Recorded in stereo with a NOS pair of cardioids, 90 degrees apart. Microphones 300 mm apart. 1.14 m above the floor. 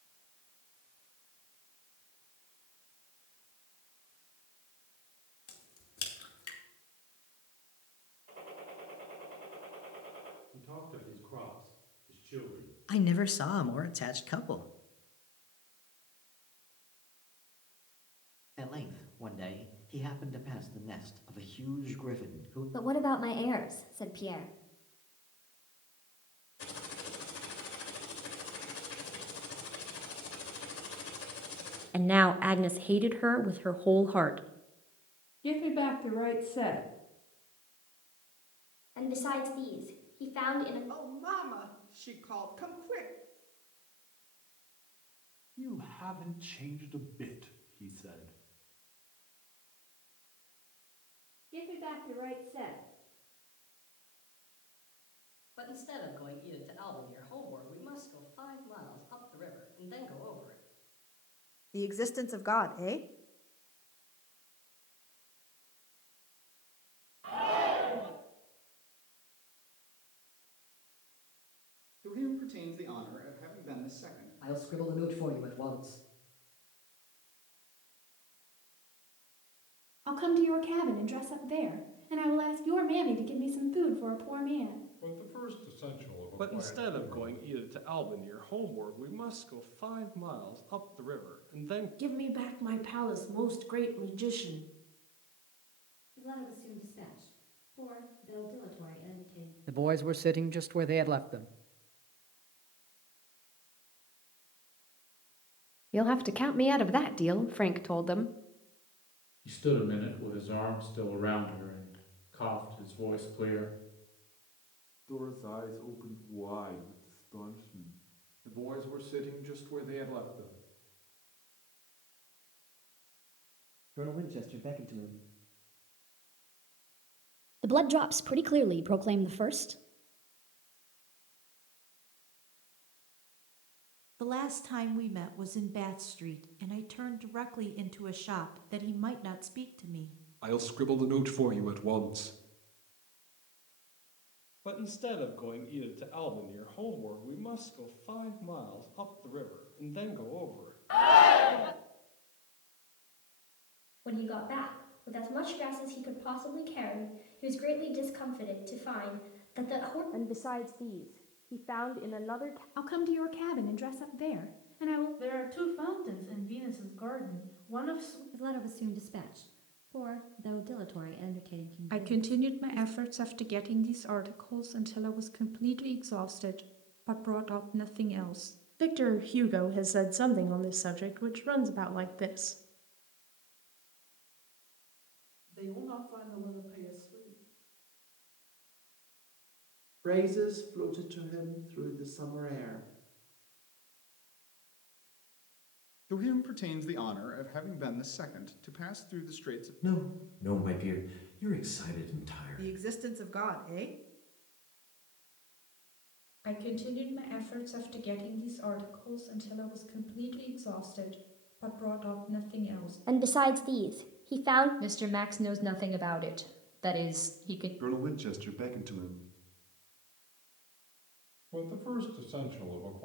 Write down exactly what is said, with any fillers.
He talked of his crops, his children. I never saw a more attached couple. At length, one day, he happened to pass the nest of a huge griffin who... But what about my heirs? Said Pierre. And now Agnes hated her with her whole heart. Give me back the right set. And besides these, he found in a... Oh, Mama, she called. Come quick. You haven't changed a bit, he said. Give me back the right set. But instead of going either to Albany or Homebourg, we must go five miles up the river and then go over it. The existence of God, eh? To him pertains the honor of having been the second. I'll scribble a note for you at once. I'll come to your cabin and dress up there, and I will ask your mammy to give me some food for a poor man. But the first essential of a But instead of going either to Albany or Homebourg, we must go five miles up the river, and then... Give me back my palace, most great magician. The letter was soon dispatched, for, though dilatory and indicated... The boys were sitting just where they had left them. You'll have to count me out of that deal, Frank told them. He stood a minute with his arm still around her and coughed, his voice clear. Dora's eyes opened wide with astonishment. The boys were sitting just where they had left them. Colonel Winchester beckoned to him. The blood drops pretty clearly proclaim the first. The last time we met was in Bath Street, and I turned directly into a shop that he might not speak to me. I'll scribble the note for you at once. But instead of going either to Albany or Homebourg, we must go five miles up the river and then go over it. When he got back, with as much gas as he could possibly carry, he was greatly discomfited to find that the horse... And besides these, he found in another... I'll come to your cabin and dress up there, and I will... There are two fountains in Venus's garden, one of... The letter was soon dispatched, for, though dilatory and indicating... I continued my efforts after getting these articles until I was completely exhausted, but brought up nothing else. Victor Hugo has said something on this subject which runs about like this. They will not find the letter pay asleep. Phrases floated to him through the summer air. To him pertains the honor of having been the second to pass through the straits of... No, no, my dear. You're excited and tired. The existence of God, eh? I continued my efforts after getting these articles until I was completely exhausted, but brought up nothing else. And besides these, he found... Mister Max knows nothing about it. That is, he could... Colonel Winchester beckoned to him. But the first essential of a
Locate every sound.
5.5 s a crack: 50° left, 2.5 m
8.3 s a gunshot: 30° right, 6 m
10.5 s a man speaking: 65° right, 3 m
12.9 s a man speaking: 50° left, 0.8 m
18.6 s a man speaking: 5° left, 2.5 m
22.7 s a woman speaking: 15° left, 1.5 m
26.6 s typing on a keyboard: 50° left, 3 m
31.9 s a woman speaking: 5° right, 0.7 m
35.4 s a woman speaking: 15° left, 2.0 m
39.0 s a woman speaking: 65° left, 3 m
40.9 s a woman speaking: 55° right, 2.5 m
45.6 s a man speaking: 5° right, 2 m
51.5 s a woman speaking: 20° right, 3 m
55.6 s a man speaking: 70° left, 3 m
61.7 s a woman speaking: 10° left, 0.7 m
67.2 s a shout: 45° right, 5 m
72.0 s a man speaking: 40° right, 2 m
74.4 s a man speaking: 60° left, 1.5 m
80.1 s a woman speaking: 20° right, 3 m
85.0 s a man speaking: 50° left, 3 m
86.4 s a man speaking: 60° right, 1.1 m
92.0 s a woman speaking: 60° right, 1.9 m
96.2 s a woman speaking: 35° left, 3.5 m
99.7 s a man speaking: 35° right, 0.6 m
105.9 s a woman speaking: 5° left, 0.8 m
109.5 s a man speaking: 45° left, 4 m
115.1 s a man speaking: 10° left, 1.6 m
118.5 s a man speaking: 60° right, 1.9 m
124.0 s a man speaking: 25° right, 1.0 m
127.6 s a woman speaking: 20° right, 0.6 m
134.2 s a woman speaking: 65° right, 0.8 m
140.4 s a man speaking: 65° right, 1.3 m
144.7 s a man speaking: 25° left, 1.6 m
150.9 s a shout: 55° left, 0.9 m
154.1 s a woman speaking: 35° left, 5.5 m
160.1 s a woman speaking: 10° left, 0.6 m
162.8 s a woman speaking: 55° left, 0.8 m
165.2 s a woman speaking: 5° left, 6 m
168.3 s a woman speaking: 50° right, 0.9 m
171.9 s a woman speaking: 55° right, 1.0 m
178.8 s a woman speaking: 45° right, 1.0 m
185.5 s a woman speaking: 70° right, 3 m
190.0 s a woman speaking: 45° right, 4 m
196.1 s a man speaking: 50° left, 1.0 m
199.8 s a man speaking: 40° left, 4 m
202.6 s a woman speaking: 35° right, 1.2 m
206.4 s a woman speaking: 40° left, 5.5 m
213.1 s a woman speaking: 15° right, 0.7 m
214.8 s a woman speaking: 10° right, 1.4 m
217.8 s a man speaking: 55° right, 1.7 m
221.5 s a man speaking: 15° right, 6 m